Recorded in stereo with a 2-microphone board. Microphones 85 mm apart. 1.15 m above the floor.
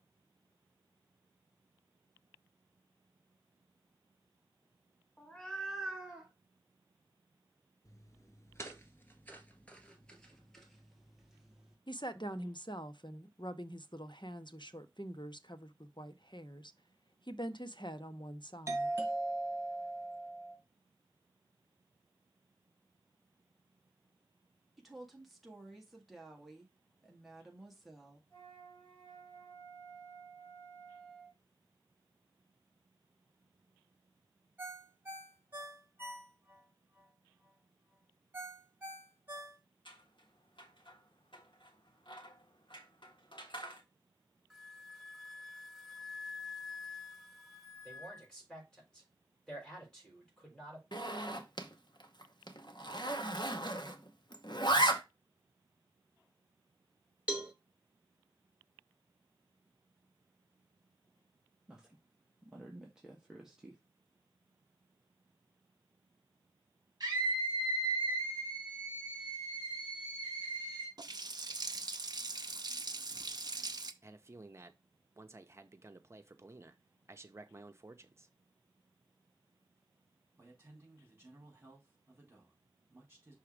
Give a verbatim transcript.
He sat down himself, and, rubbing his little hands with short fingers covered with white hairs, he bent his head on one side. He told him stories of Dowie and Mademoiselle, They weren't expectant. Their attitude could not have... Nothing, muttered Mitya through his teeth. I had a feeling that once I had begun to play for Polina, I should wreck my own fortunes. By attending to the general health of a dog, much 'tis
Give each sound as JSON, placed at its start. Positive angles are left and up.
{"t": 5.2, "sound": "a cat meowing", "side_deg": 15, "distance_m": 1.1}
{"t": 7.8, "sound": "footsteps", "side_deg": 40, "distance_m": 1.4}
{"t": 11.9, "sound": "a woman speaking", "side_deg": 65, "distance_m": 0.6}
{"t": 18.7, "sound": "a doorbell", "side_deg": -35, "distance_m": 2.0}
{"t": 24.8, "sound": "a woman speaking", "side_deg": 0, "distance_m": 1.6}
{"t": 28.3, "sound": "a flute", "side_deg": 10, "distance_m": 3.0}
{"t": 34.6, "sound": "a ringtone", "side_deg": -25, "distance_m": 2.5}
{"t": 39.9, "sound": "scissors", "side_deg": 75, "distance_m": 1.4}
{"t": 44.5, "sound": "a flute", "side_deg": 0, "distance_m": 1.1}
{"t": 47.9, "sound": "a man speaking", "side_deg": 5, "distance_m": 4.0}
{"t": 50.9, "sound": "a zipper", "side_deg": 60, "distance_m": 0.9}
{"t": 57.3, "sound": "a cowbell", "side_deg": -10, "distance_m": 0.9}
{"t": 61.7, "sound": "a woman speaking", "side_deg": -10, "distance_m": 1.2}
{"t": 67.0, "sound": "a scream", "side_deg": -40, "distance_m": 1.8}
{"t": 71.0, "sound": "a running tap", "side_deg": -55, "distance_m": 0.6}
{"t": 74.0, "sound": "a man speaking", "side_deg": -30, "distance_m": 0.7}
{"t": 80.4, "sound": "a man speaking", "side_deg": -25, "distance_m": 4.0}